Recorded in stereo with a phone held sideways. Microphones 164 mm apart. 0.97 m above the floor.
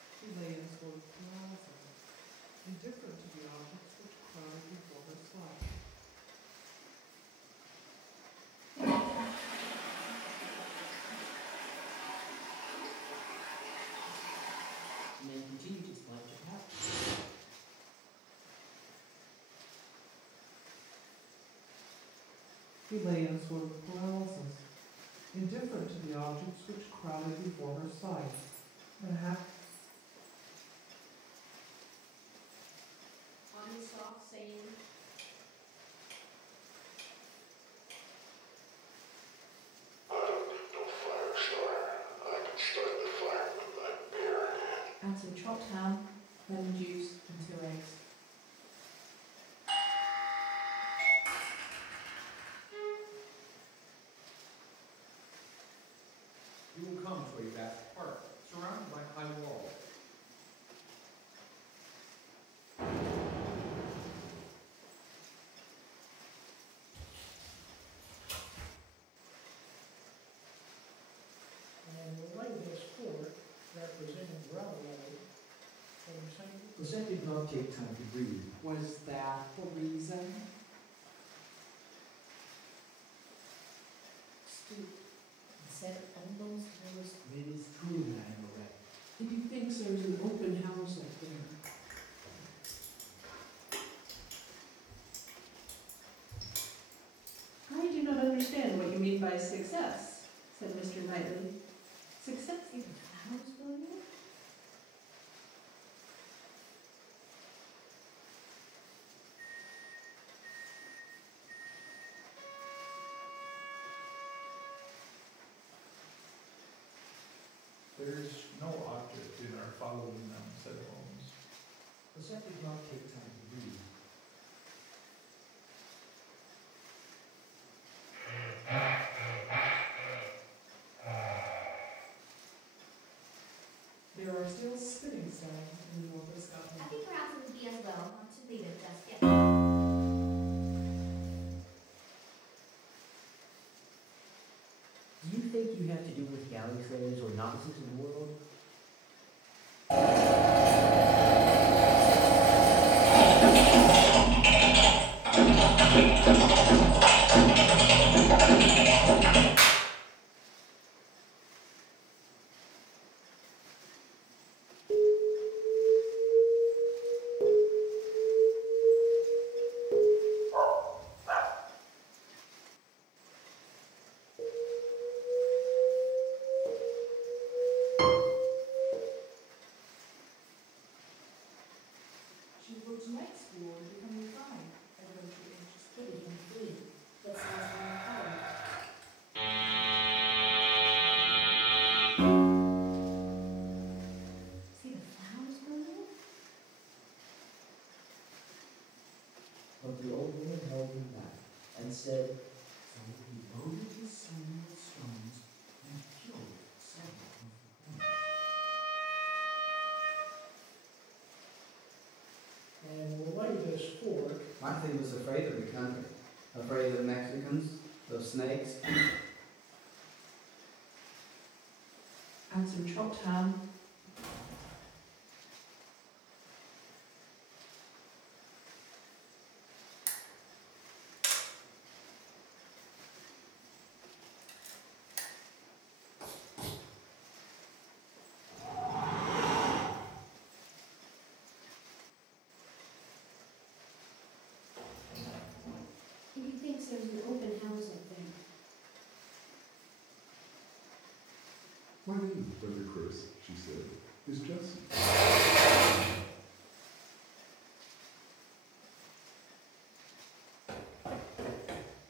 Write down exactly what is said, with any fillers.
She lay in a sort of paralysis, indifferent to the objects which crowded before her sight. The man continued his flight to Paris. He lay in a sort of paralysis, indifferent to the objects which crowded before her sight, and half. On the soft sand, no fire starter. I can start the fire with that beer. Add some chopped ham, lemon juice, and two eggs. You will come to a vast park, surrounded by high walls. And the latest fort, representing Railway, Cosette did not take time to breathe. Was that the reason? Stooped and said almost was. It is true, Madame Lorette. If he thinks there's an open house up there. I do not understand what you mean by success, said Mister Knightley. Success in a house building? There's no object in our following them, said Holmes. Cosette did not take time to read. There are still spinning stones in the north of Scotland. I think perhaps it would be as well not to leave it just yet. Do you think you have to do with galley slaves or novices in the world? Night school and become refined. I don't know if you're interested in free. That sounds very hard. See the flowers blooming? But the old woman held him back and said, so he loaded his son with stones and killed several of the queens. And the latest fort. Martha was afraid of the country, afraid of the Mexicans, those snakes. And some chopped ham. He thinks there's an open house up there. My name, Brother Chris, she said, is Jessie.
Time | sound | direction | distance
0.2 | a woman speaking | 70° right (ahead or behind) | 0.7 m
5.6 | a door slam | 20° right (ahead or behind) | 0.6 m
8.8 | a toilet flushing | 55° left (ahead or behind) | 1.4 m
15.2 | a woman speaking | 65° left (ahead or behind) | 0.6 m
16.7 | dripping | 40° right (ahead or behind) | 0.8 m
22.9 | a woman speaking | 15° left (ahead or behind) | 0.6 m
28.3 | keys jangling | 70° left (ahead or behind) | 0.7 m
33.5 | a woman speaking | 55° left (ahead or behind) | 1.1 m
35.2 | ticking | 45° left (ahead or behind) | 1.2 m
40.1 | laughter | 35° right (ahead or behind) | 0.7 m
45.0 | a woman speaking | 35° left (ahead or behind) | 1.1 m
49.7 | a doorbell | centre (ahead or behind) | 1.1 m
51.2 | a rattle | 60° left (ahead or behind) | 0.8 m
52.7 | a violin | 5° right (ahead or behind) | 1.2 m
56.7 | a man speaking | 10° left (ahead or behind) | 1.0 m
62.8 | an explosion | 80° left | 1.7 m
66.9 | sawing | 45° left (ahead or behind) | 1.5 m
71.8 | a man speaking | 5° right (ahead or behind) | 0.7 m
76.8 | a man speaking | 85° left | 1.5 m
78.6 | a woman speaking | 50° right (ahead or behind) | 0.6 m
84.5 | a woman speaking | 30° left (ahead or behind) | 0.8 m
87.2 | a man speaking | 80° left | 1.3 m
89.2 | a woman speaking | 50° left (ahead or behind) | 0.8 m
91.6 | crushing | 15° right (ahead or behind) | 1.1 m
97.7 | a woman speaking | 50° left (ahead or behind) | 1.4 m
102.6 | a woman speaking | 60° left (ahead or behind) | 1.8 m
109.4 | a microwave | 65° left (ahead or behind) | 1.2 m
112.3 | a trumpet | 85° left | 1.0 m
118.0 | a man speaking | 35° left (ahead or behind) | 0.6 m
122.1 | a man speaking | 65° left (ahead or behind) | 1.7 m
128.1 | breathing | 50° left (ahead or behind) | 1.3 m
134.1 | a woman speaking | 50° left (ahead or behind) | 1.2 m
136.8 | a woman speaking | 60° left (ahead or behind) | 1.4 m
139.2 | a guitar | 60° left (ahead or behind) | 0.7 m
145.2 | a man speaking | 10° left (ahead or behind) | 0.7 m
149.9 | a drill | 65° left (ahead or behind) | 1.9 m
153.0 | typing on a keyboard | 75° left (ahead or behind) | 1.3 m
159.6 | a clap | 75° left (ahead or behind) | 1.1 m
164.9 | an alarm | 50° right (ahead or behind) | 0.6 m
170.5 | a dog barking | 5° left (ahead or behind) | 0.5 m
174.4 | an alarm | 30° left (ahead or behind) | 0.7 m
178.0 | a piano | 70° right (ahead or behind) | 0.6 m
182.6 | a woman speaking | 80° left | 1.9 m
186.0 | a woman speaking | 55° left (ahead or behind) | 1.7 m
187.3 | a blender | 5° right (ahead or behind) | 0.9 m
189.3 | a buzzer | 60° left (ahead or behind) | 1.4 m
192.2 | a guitar | 55° left (ahead or behind) | 1.5 m
194.7 | a woman speaking | 25° right (ahead or behind) | 0.6 m
199.8 | a man speaking | 65° left (ahead or behind) | 1.9 m
202.9 | a woman speaking | 40° left (ahead or behind) | 1.4 m
208.0 | a trumpet | 55° left (ahead or behind) | 1.4 m
212.8 | a man speaking | 50° left (ahead or behind) | 1.1 m
214.6 | a man speaking | 25° left (ahead or behind) | 1.0 m
218.8 | a guitar | 40° left (ahead or behind) | 0.7 m
222.5 | a woman speaking | 60° left (ahead or behind) | 1.3 m
224.2 | an explosion | 5° left (ahead or behind) | 0.6 m
230.1 | a camera shutter | 40° right (ahead or behind) | 0.5 m
236.2 | writing | 75° left (ahead or behind) | 1.0 m
238.5 | a whoosh | 80° left | 1.8 m
244.8 | footsteps | 30° right (ahead or behind) | 1.0 m
246.3 | a woman speaking | 60° left (ahead or behind) | 1.4 m
252.1 | a man speaking | 45° right (ahead or behind) | 0.5 m
254.9 | a sliding door | 65° left (ahead or behind) | 0.9 m
260.7 | footsteps | 55° left (ahead or behind) | 1.8 m